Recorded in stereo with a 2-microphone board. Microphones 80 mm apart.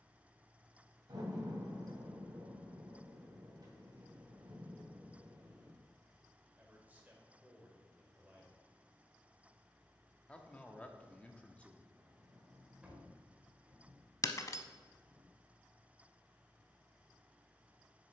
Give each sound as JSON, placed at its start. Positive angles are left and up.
{"t": 1.1, "sound": "a door slam", "side_deg": -60, "distance_m": 2.5}
{"t": 6.6, "sound": "a man speaking", "side_deg": -20, "distance_m": 1.8}
{"t": 10.3, "sound": "a man speaking", "side_deg": 15, "distance_m": 0.7}
{"t": 12.0, "sound": "a sliding door", "side_deg": -15, "distance_m": 1.5}
{"t": 14.2, "sound": "breaking glass", "side_deg": 45, "distance_m": 0.5}